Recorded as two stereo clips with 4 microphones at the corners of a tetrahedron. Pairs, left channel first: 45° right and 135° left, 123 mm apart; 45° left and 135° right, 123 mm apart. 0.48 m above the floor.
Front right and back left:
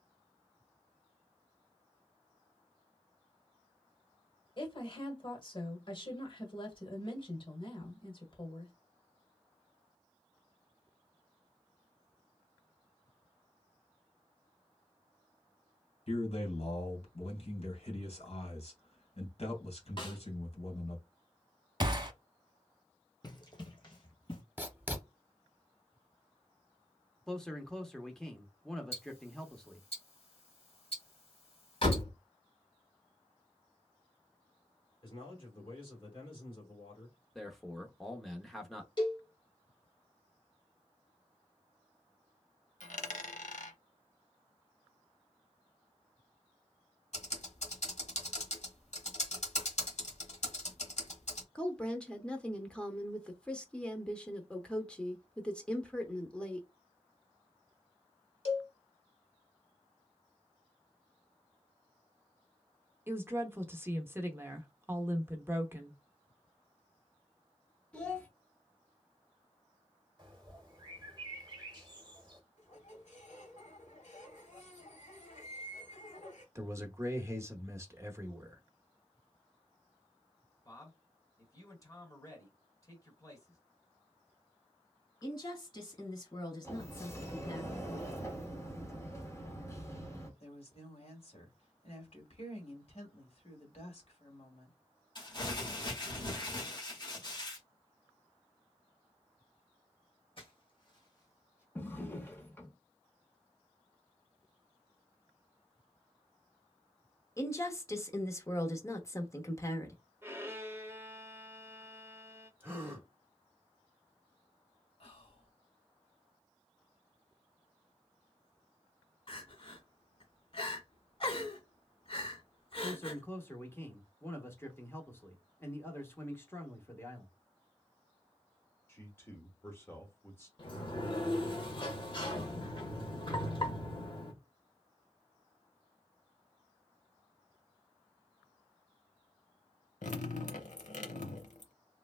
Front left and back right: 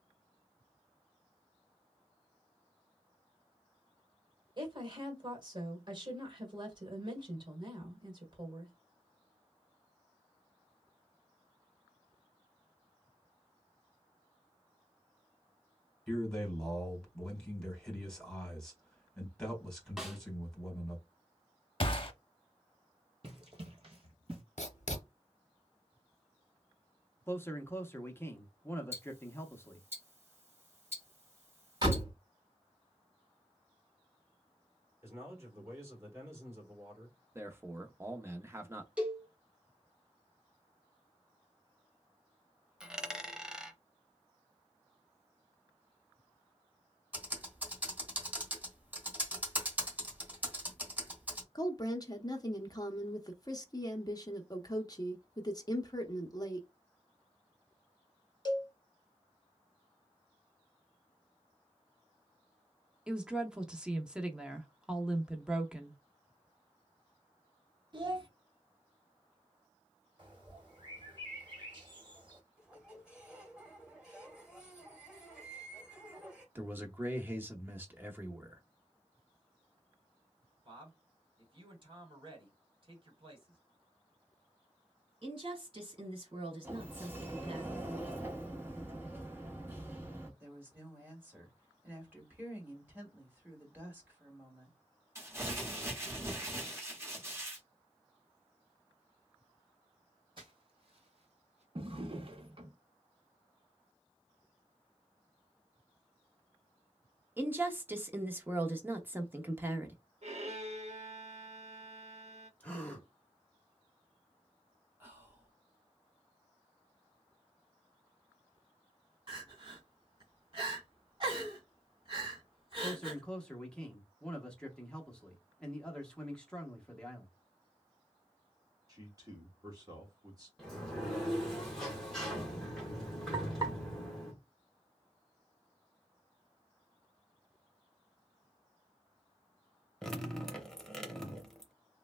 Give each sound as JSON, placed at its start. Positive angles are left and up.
{"t": 4.6, "sound": "a woman speaking", "azimuth_deg": -90, "distance_m": 1.6}
{"t": 16.1, "sound": "a man speaking", "azimuth_deg": -40, "distance_m": 1.6}
{"t": 20.0, "sound": "a snare drum", "azimuth_deg": -50, "distance_m": 0.9}
{"t": 21.8, "sound": "a gunshot", "azimuth_deg": 85, "distance_m": 0.5}
{"t": 23.2, "sound": "running footsteps", "azimuth_deg": -100, "distance_m": 1.2}
{"t": 24.6, "sound": "writing", "azimuth_deg": 60, "distance_m": 0.6}
{"t": 27.3, "sound": "a man speaking", "azimuth_deg": 30, "distance_m": 0.7}
{"t": 28.9, "sound": "ticking", "azimuth_deg": -70, "distance_m": 2.5}
{"t": 31.8, "sound": "a door slam", "azimuth_deg": -85, "distance_m": 2.0}
{"t": 35.0, "sound": "a man speaking", "azimuth_deg": -75, "distance_m": 2.0}
{"t": 37.4, "sound": "a man speaking", "azimuth_deg": -135, "distance_m": 0.7}
{"t": 39.0, "sound": "a cowbell", "azimuth_deg": -60, "distance_m": 1.4}
{"t": 42.8, "sound": "a dropped coin", "azimuth_deg": -50, "distance_m": 0.7}
{"t": 47.1, "sound": "typing on a keyboard", "azimuth_deg": -60, "distance_m": 1.2}
{"t": 51.5, "sound": "a woman speaking", "azimuth_deg": 30, "distance_m": 0.7}
{"t": 58.5, "sound": "a cowbell", "azimuth_deg": -10, "distance_m": 0.7}
{"t": 63.1, "sound": "a woman speaking", "azimuth_deg": 155, "distance_m": 0.7}
{"t": 67.9, "sound": "a child speaking", "azimuth_deg": -120, "distance_m": 1.0}
{"t": 70.2, "sound": "a bird", "azimuth_deg": 180, "distance_m": 0.9}
{"t": 72.6, "sound": "a squeak", "azimuth_deg": -50, "distance_m": 2.0}
{"t": 76.5, "sound": "a man speaking", "azimuth_deg": 165, "distance_m": 0.8}
{"t": 80.7, "sound": "a man speaking", "azimuth_deg": -100, "distance_m": 1.6}
{"t": 85.2, "sound": "a woman speaking", "azimuth_deg": -95, "distance_m": 1.8}
{"t": 86.6, "sound": "a sliding door", "azimuth_deg": -80, "distance_m": 1.0}
{"t": 90.4, "sound": "a woman speaking", "azimuth_deg": -65, "distance_m": 1.8}
{"t": 95.2, "sound": "crumpling", "azimuth_deg": -75, "distance_m": 1.4}
{"t": 100.4, "sound": "footsteps", "azimuth_deg": -90, "distance_m": 1.7}
{"t": 101.8, "sound": "a drawer", "azimuth_deg": -110, "distance_m": 0.8}
{"t": 107.4, "sound": "a woman speaking", "azimuth_deg": -75, "distance_m": 0.7}
{"t": 110.2, "sound": "a violin", "azimuth_deg": -155, "distance_m": 0.9}
{"t": 112.6, "sound": "a gasp", "azimuth_deg": 100, "distance_m": 1.1}
{"t": 115.0, "sound": "whispering", "azimuth_deg": -65, "distance_m": 1.5}
{"t": 119.3, "sound": "crying", "azimuth_deg": -85, "distance_m": 2.0}
{"t": 122.8, "sound": "a man speaking", "azimuth_deg": -25, "distance_m": 1.0}
{"t": 128.9, "sound": "a man speaking", "azimuth_deg": -105, "distance_m": 1.4}
{"t": 130.6, "sound": "a sliding door", "azimuth_deg": -40, "distance_m": 1.4}
{"t": 133.3, "sound": "frying", "azimuth_deg": -85, "distance_m": 1.2}
{"t": 140.0, "sound": "dripping", "azimuth_deg": -40, "distance_m": 0.7}